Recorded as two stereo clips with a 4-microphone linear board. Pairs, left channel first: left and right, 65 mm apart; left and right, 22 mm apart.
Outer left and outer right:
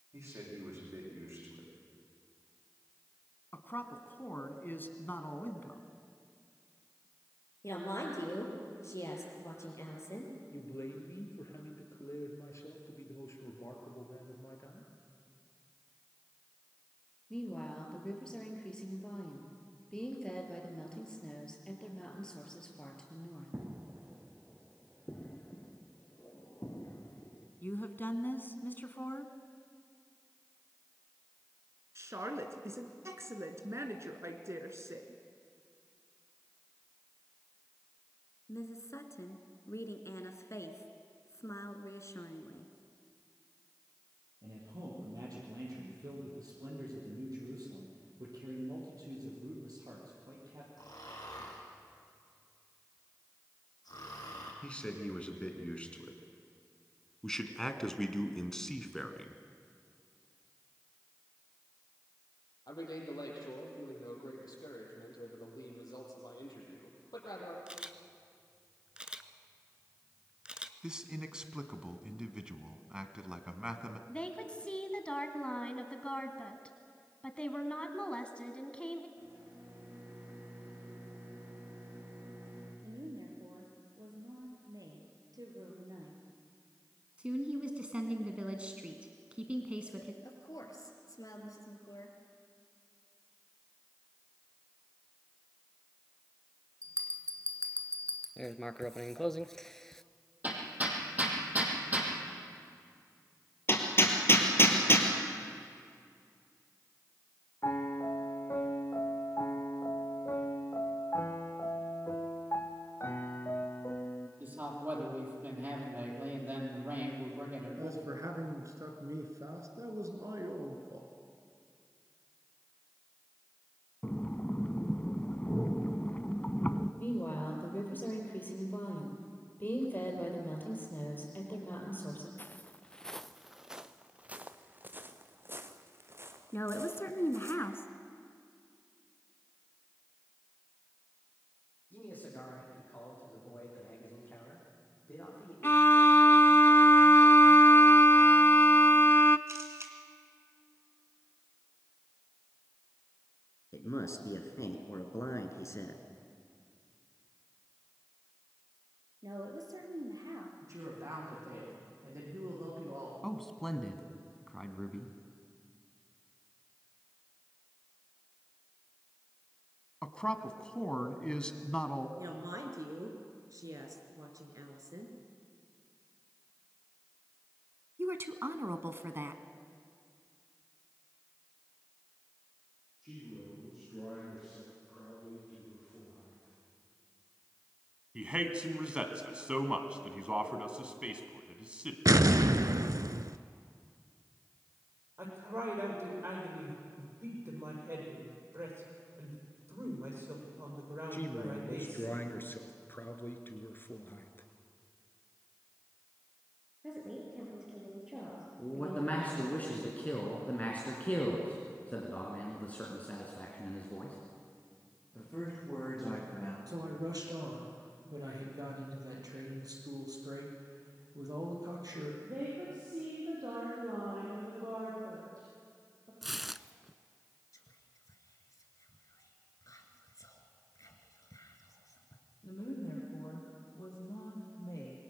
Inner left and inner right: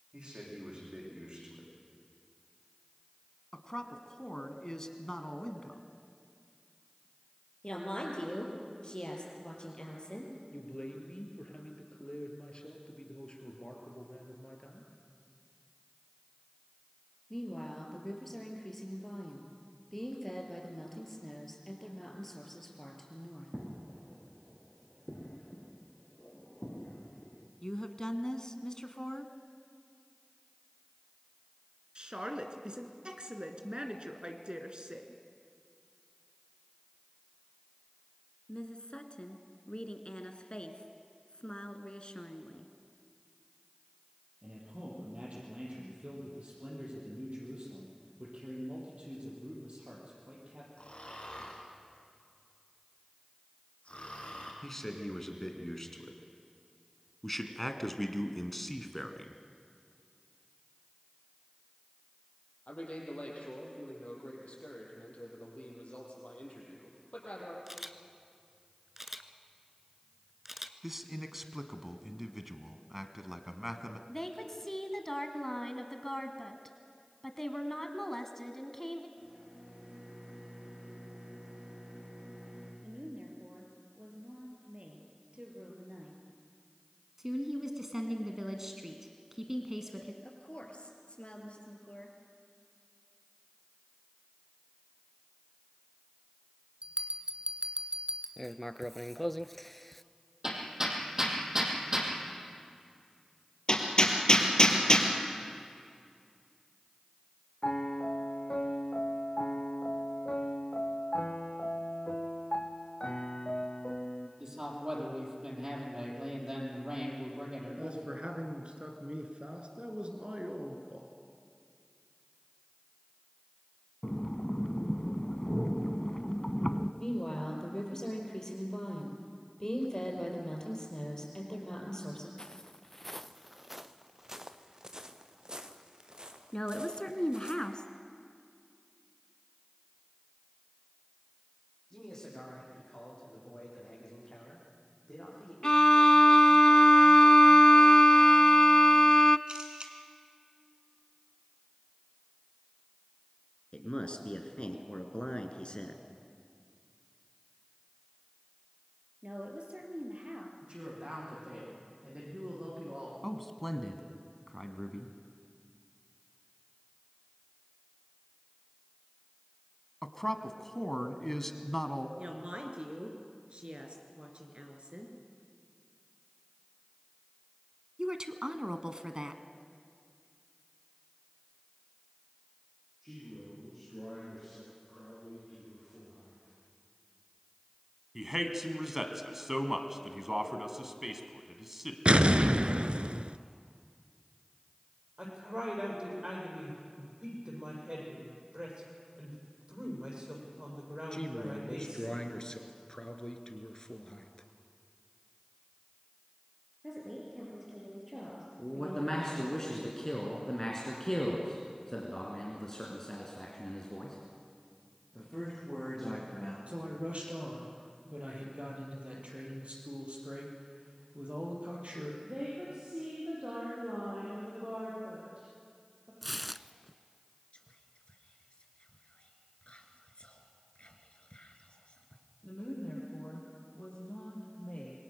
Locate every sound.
0.1 s a man speaking: 50° right (ahead or behind), 9 m
3.5 s a man speaking: 30° left (ahead or behind), 1.7 m
7.6 s a woman speaking: 45° left (ahead or behind), 5 m
10.5 s a man speaking: 50° left (ahead or behind), 3.5 m
17.3 s a woman speaking: 10° left (ahead or behind), 4 m
23.5 s footsteps: 30° right (ahead or behind), 1.6 m; by 27.5 s 45° left (ahead or behind), 3.5 m
27.6 s a woman speaking: 30° left (ahead or behind), 1.3 m
31.9 s a woman speaking: 45° right (ahead or behind), 2 m
38.5 s a woman speaking: 50° left (ahead or behind), 1.9 m
44.4 s a man speaking: 70° right (ahead or behind), 5 m
50.8 s snoring: 80° left, 6 m
54.6 s a man speaking: 15° left (ahead or behind), 2 m
57.2 s a man speaking: 10° left (ahead or behind), 1.5 m
62.7 s a man speaking: 75° left (ahead or behind), 6 m
67.7 s a camera shutter: 15° right (ahead or behind), 0.9 m
70.8 s a man speaking: 10° right (ahead or behind), 1.4 m
74.1 s a woman speaking: 15° left (ahead or behind), 1.3 m
79.2 s a microwave: 45° right (ahead or behind), 7 m
82.8 s a woman speaking: 70° right (ahead or behind), 4 m
87.2 s a woman speaking: 20° right (ahead or behind), 1.3 m
90.2 s a woman speaking: 65° left (ahead or behind), 3.5 m
96.8 s a bell: 55° right (ahead or behind), 2.0 m
98.4 s writing: 5° left (ahead or behind), 0.6 m
100.4 s hammering: 25° right (ahead or behind), 4 m
103.7 s hammering: 40° left (ahead or behind), 2.5 m
107.6 s a piano: 40° left (ahead or behind), 1.6 m
114.4 s a man speaking: 30° right (ahead or behind), 6 m
117.8 s a man speaking: 55° right (ahead or behind), 2 m
124.0 s breathing: 25° left (ahead or behind), 0.9 m
127.0 s a woman speaking: 30° left (ahead or behind), 4.5 m
132.4 s footsteps: 30° left (ahead or behind), 0.8 m; by 137.5 s 45° right (ahead or behind), 2.5 m
136.5 s a woman speaking: 40° left (ahead or behind), 1.5 m
141.9 s a man speaking: 25° left (ahead or behind), 8 m
145.6 s a violin: 40° left (ahead or behind), 0.5 m
149.5 s a camera shutter: 45° right (ahead or behind), 2 m
153.7 s a man speaking: 50° left (ahead or behind), 2 m
159.2 s a woman speaking: 70° right (ahead or behind), 3 m
160.6 s a woman speaking: 55° right (ahead or behind), 9.5 m
163.2 s a man speaking: 5° left (ahead or behind), 1.7 m
170.0 s a man speaking: 15° left (ahead or behind), 1.3 m
172.2 s a woman speaking: 60° right (ahead or behind), 3 m
178.0 s a woman speaking: 40° right (ahead or behind), 1.2 m
183.0 s a man speaking: 5° right (ahead or behind), 9 m
188.2 s a man speaking: 15° right (ahead or behind), 1.6 m
192.1 s an explosion: 65° right (ahead or behind), 0.7 m
195.2 s a woman speaking: 45° right (ahead or behind), 8.5 m
201.1 s a man speaking: 35° left (ahead or behind), 2 m
206.8 s a woman speaking: 10° right (ahead or behind), 4.5 m
208.6 s a man speaking: 25° left (ahead or behind), 2.5 m
215.1 s a man speaking: 5° right (ahead or behind), 6.5 m
216.7 s a man speaking: 75° right (ahead or behind), 5.5 m
222.2 s a woman speaking: 55° right (ahead or behind), 6 m
226.2 s tearing paper: centre (ahead or behind), 0.6 m
227.5 s whispering: 60° left (ahead or behind), 2.5 m
232.4 s a woman speaking: 80° left, 6.5 m